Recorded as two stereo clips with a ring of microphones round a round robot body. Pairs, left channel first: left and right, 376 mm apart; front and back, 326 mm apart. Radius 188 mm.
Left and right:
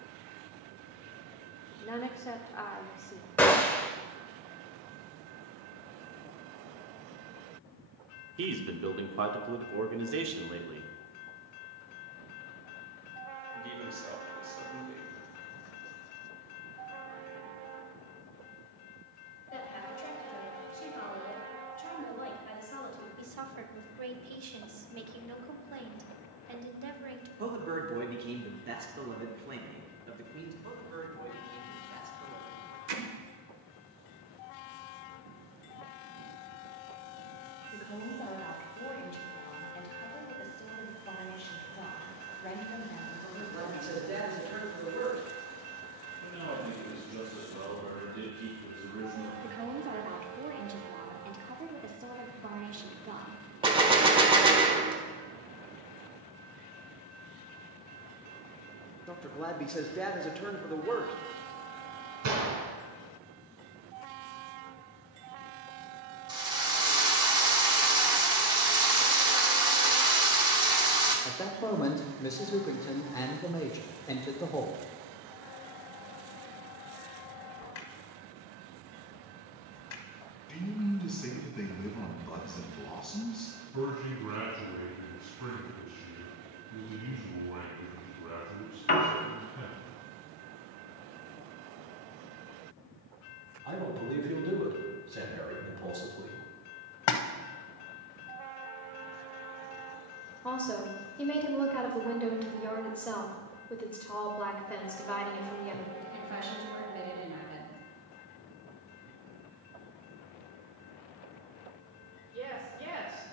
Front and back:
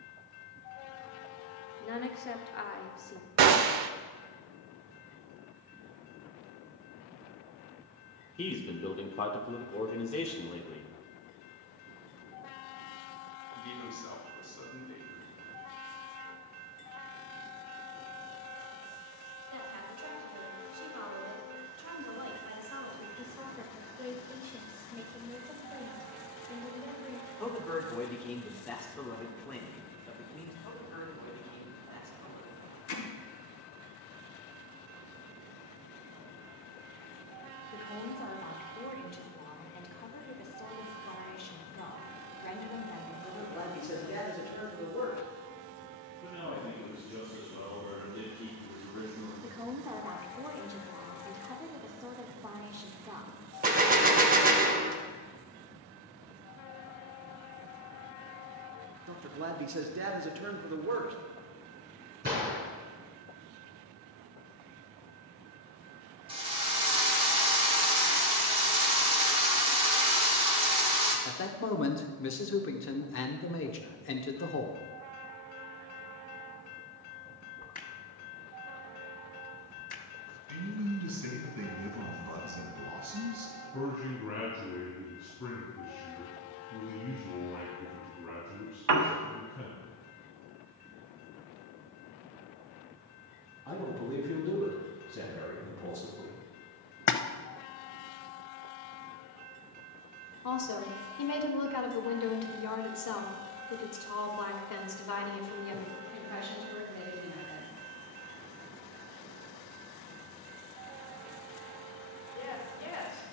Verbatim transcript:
None except I see. He's been building quite a political organization lately. He gave himself to a sudden danger. That had attracted her. She followed it, charmed alike by the solitude. He saw her with great patience, making no complaint, and endeavoring to... Though the bird boy became the best beloved playmate of the queen's... Though the bird boy became the best beloved... The cones are about four inches long and covered with a sort of bar-shaped cloth, running them down over... Blackie says Dad has a turn for the worst. For now, I think it was just as well, or did keep to his original... The cones are about four inches long and covered with a sort of bar-shaped cloth. Doctor Gladby says Dad has a turn for the worst. At that moment, Missus Whippington and the Major entered the hall. Do you mean to say that they live on nuts and blossoms? Bertie graduated in the spring of this year, with the usual rank of the graduates, superintendent. I don't believe he'll do it, said Harry impulsively. Also, he made him look out of the window into the yard itself, with its tall black fence dividing it from the other. Impressions were admitted in my head. Yes, yes.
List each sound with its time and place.
1.8 s a woman speaking: 15° left, 0.7 m
3.4 s a gunshot: 175° left, 0.6 m
8.4 s a man speaking: 60° right, 1.0 m
13.5 s a man speaking: 30° right, 1.9 m
19.5 s a woman speaking: 155° left, 2 m
23.2 s a woman speaking: 100° right, 1.1 m
27.4 s a man speaking: 80° right, 1.2 m
30.6 s a man speaking: 45° right, 2 m
32.9 s hammering: 45° right, 1.2 m
37.7 s a woman speaking: 40° left, 1.6 m
43.2 s a man speaking: 85° right, 4.5 m
46.2 s a man speaking: 85° right, 4.5 m
49.4 s a woman speaking: 115° right, 0.9 m
53.6 s a gunshot: 150° right, 0.9 m
59.1 s a man speaking: 175° left, 0.9 m
62.2 s a gunshot: 115° right, 4 m
66.3 s a drill: 145° right, 1.2 m
71.2 s a man speaking: 15° left, 1.0 m
77.6 s a crack: 65° left, 1.3 m
80.5 s a man speaking: straight behind, 3.5 m
83.7 s a man speaking: 55° right, 4.5 m
88.9 s a piano: 155° left, 1.3 m
93.7 s a man speaking: 85° right, 3 m
97.1 s a splash: 60° left, 0.8 m
100.4 s a woman speaking: 5° left, 1.5 m
106.0 s a woman speaking: 140° right, 3 m
112.3 s a woman speaking: 35° right, 1.2 m